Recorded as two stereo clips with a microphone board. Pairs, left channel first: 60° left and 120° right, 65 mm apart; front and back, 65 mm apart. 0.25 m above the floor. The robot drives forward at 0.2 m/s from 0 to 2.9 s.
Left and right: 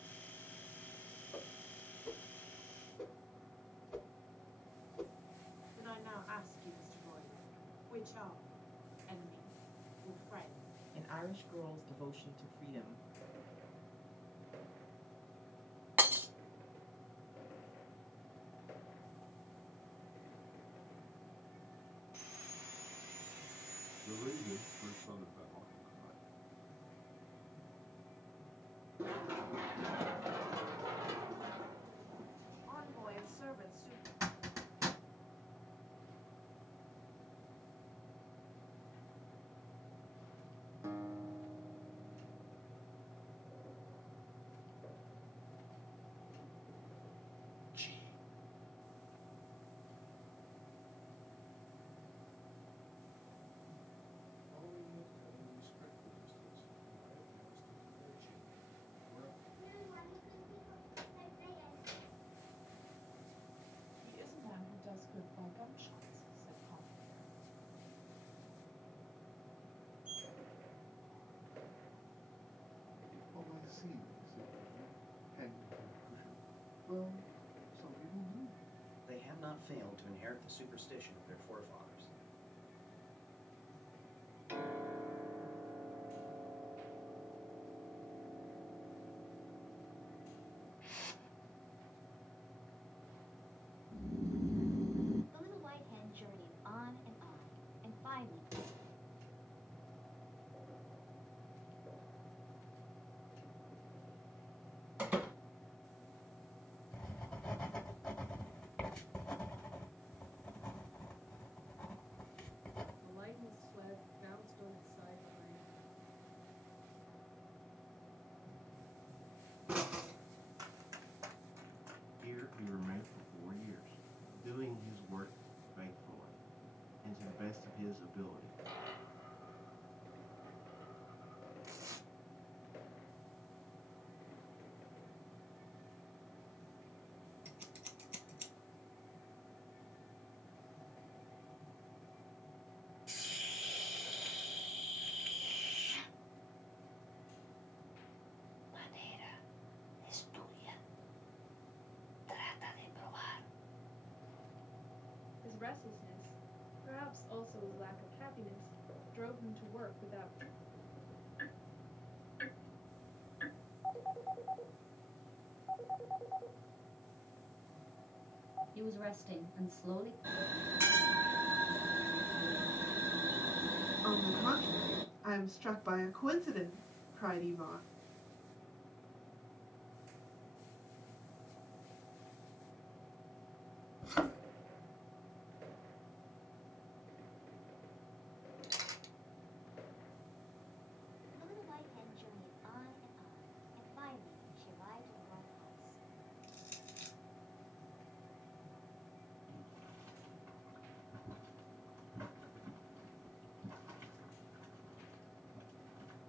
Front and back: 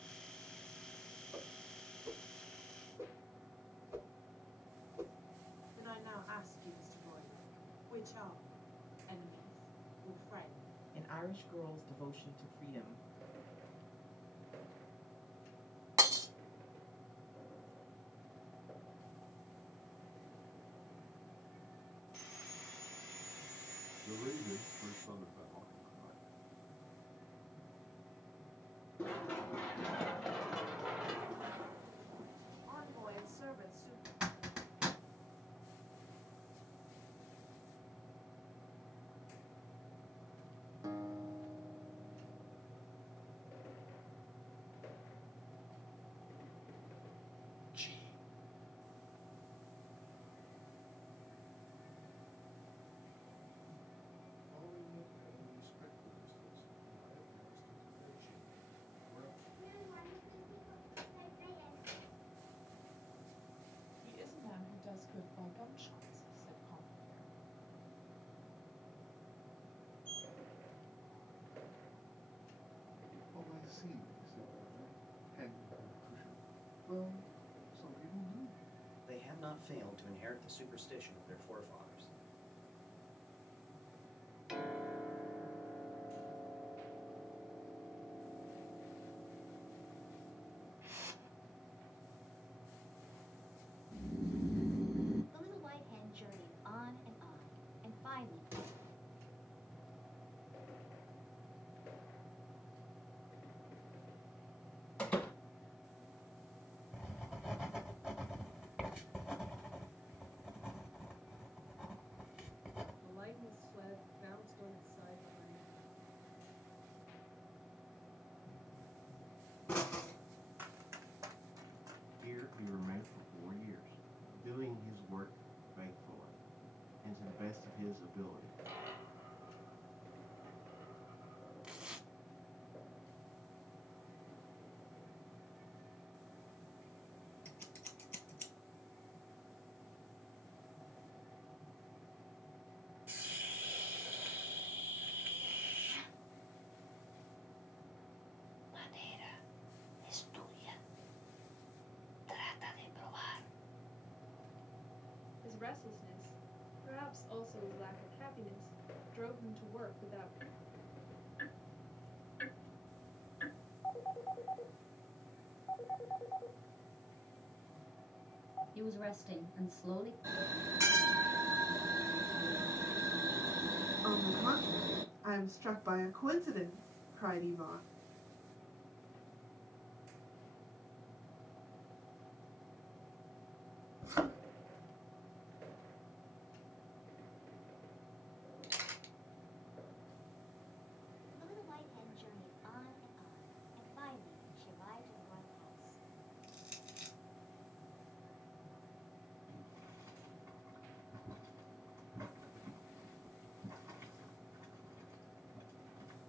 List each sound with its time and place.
1.3 s a whoosh: 120° left, 0.5 m; by 5.1 s 140° left, 0.7 m
5.8 s a woman speaking: 170° left, 2 m
10.9 s a woman speaking: 50° right, 1.0 m
16.0 s breaking glass: 175° right, 0.7 m
22.1 s sawing: 85° right, 2 m
24.1 s a man speaking: 140° right, 2.5 m
29.0 s running footsteps: 70° right, 1.7 m; by 33.4 s 175° left, 1.1 m
32.7 s a woman speaking: 170° left, 1.3 m
34.0 s a zipper: 110° right, 1.8 m
40.8 s a guitar: 160° right, 0.6 m
47.7 s whispering: 120° right, 1.3 m
54.5 s a man speaking: 150° right, 2.5 m
59.5 s a child speaking: 130° right, 2.5 m
64.0 s a woman speaking: 95° right, 1.3 m
70.0 s a sliding door: 65° right, 1.7 m
73.3 s a man speaking: 110° right, 2.0 m
79.1 s a man speaking: 120° right, 1.7 m
84.5 s a piano: 100° right, 0.9 m
90.8 s a whoosh: 130° left, 0.8 m
93.9 s snoring: 95° right, 1.4 m
95.3 s a woman speaking: 130° right, 1.0 m
98.5 s an explosion: 135° right, 2.5 m
105.0 s a door slam: 70° right, 1.3 m
106.9 s writing: 125° left, 1.3 m
113.0 s a woman speaking: 130° right, 2.5 m
118.5 s a pop: 65° right, 1.2 m
120.6 s running footsteps: 120° right, 0.8 m; by 123.2 s 165° left, 1.4 m
122.2 s a man speaking: 140° right, 2.5 m
128.6 s a dropped coin: 130° right, 2.5 m
131.6 s tearing paper: 105° right, 0.6 m
137.4 s scissors: 70° right, 1.2 m
143.1 s a hiss: 150° left, 0.8 m
148.7 s whispering: 105° left, 1.6 m
155.4 s a woman speaking: 55° left, 1.4 m
160.4 s ticking: 30° left, 0.9 m
163.8 s a phone ringing: 20° right, 0.5 m
168.8 s a woman speaking: 110° right, 1.7 m
170.2 s a bell: 160° right, 0.8 m
174.0 s a woman speaking: 160° left, 1.7 m
184.0 s a thud: 150° left, 1.1 m
188.6 s a camera shutter: 125° right, 0.5 m
191.4 s a woman speaking: 75° right, 1.3 m
196.4 s crushing: 110° left, 1.4 m
199.5 s boiling: 145° right, 2.5 m